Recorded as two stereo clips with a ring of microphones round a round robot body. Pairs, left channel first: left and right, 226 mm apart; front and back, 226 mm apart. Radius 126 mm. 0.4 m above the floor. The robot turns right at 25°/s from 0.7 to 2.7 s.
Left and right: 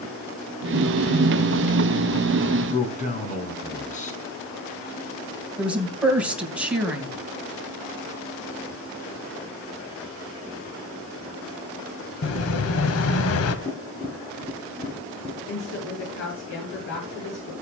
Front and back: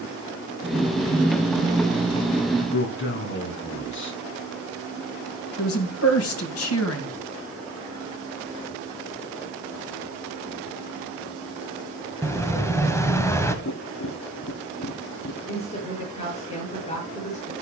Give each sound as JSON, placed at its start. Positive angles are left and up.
{"t": 2.6, "sound": "a man speaking", "azimuth_deg": 30, "distance_m": 4.0}
{"t": 5.6, "sound": "a woman speaking", "azimuth_deg": -5, "distance_m": 3.0}
{"t": 12.2, "sound": "an explosion", "azimuth_deg": 80, "distance_m": 1.5}
{"t": 13.7, "sound": "tapping", "azimuth_deg": 20, "distance_m": 2.0}
{"t": 15.5, "sound": "a woman speaking", "azimuth_deg": 60, "distance_m": 9.0}